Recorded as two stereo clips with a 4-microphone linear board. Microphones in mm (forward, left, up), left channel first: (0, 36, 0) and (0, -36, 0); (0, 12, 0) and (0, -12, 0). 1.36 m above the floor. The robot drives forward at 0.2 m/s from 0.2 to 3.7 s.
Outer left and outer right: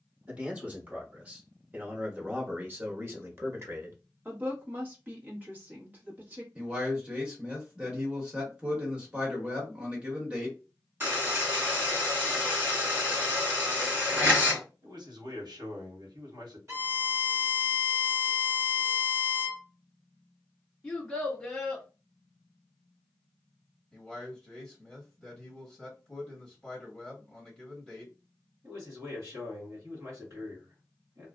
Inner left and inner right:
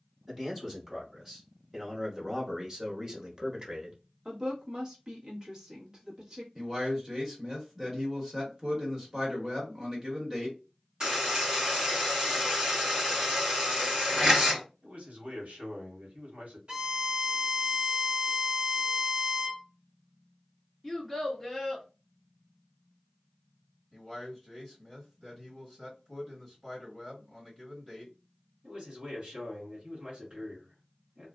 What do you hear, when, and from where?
0.3 s a man speaking: 20° right (ahead or behind), 1.2 m; by 4.0 s 35° right (ahead or behind), 0.6 m
4.2 s a woman speaking: 25° right (ahead or behind), 1.2 m
6.5 s a man speaking: 15° right (ahead or behind), 1.4 m
11.0 s a buzzer: 30° right (ahead or behind), 1.6 m
14.8 s a man speaking: 70° right (ahead or behind), 1.2 m
16.7 s a violin: 40° right (ahead or behind), 1.8 m
20.8 s a child speaking: 15° left (ahead or behind), 1.4 m
23.9 s a man speaking: 5° left (ahead or behind), 1.6 m
28.6 s a man speaking: 40° right (ahead or behind), 1.3 m